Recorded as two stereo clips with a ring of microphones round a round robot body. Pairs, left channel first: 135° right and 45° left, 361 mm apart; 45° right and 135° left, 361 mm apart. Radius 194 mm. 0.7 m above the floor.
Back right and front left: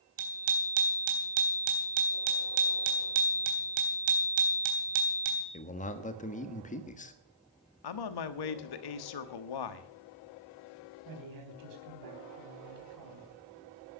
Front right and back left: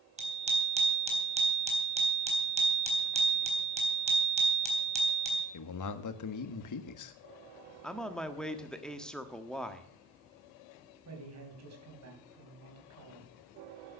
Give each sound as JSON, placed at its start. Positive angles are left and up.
{"t": 0.2, "sound": "a bicycle bell", "azimuth_deg": 60, "distance_m": 4.0}
{"t": 5.5, "sound": "a man speaking", "azimuth_deg": -70, "distance_m": 1.4}
{"t": 7.8, "sound": "a man speaking", "azimuth_deg": -135, "distance_m": 1.5}
{"t": 11.1, "sound": "a man speaking", "azimuth_deg": 85, "distance_m": 4.5}